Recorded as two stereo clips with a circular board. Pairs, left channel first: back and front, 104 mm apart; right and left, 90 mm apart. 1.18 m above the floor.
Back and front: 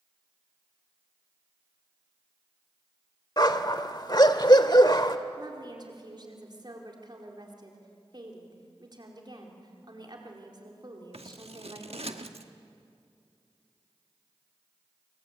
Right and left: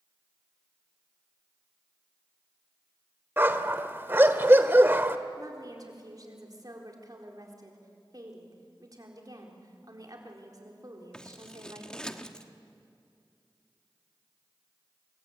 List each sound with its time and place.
3.4 s a dog barking: 150° left, 1.2 m
5.4 s a woman speaking: 45° left, 4 m
11.1 s scissors: 10° right, 1.3 m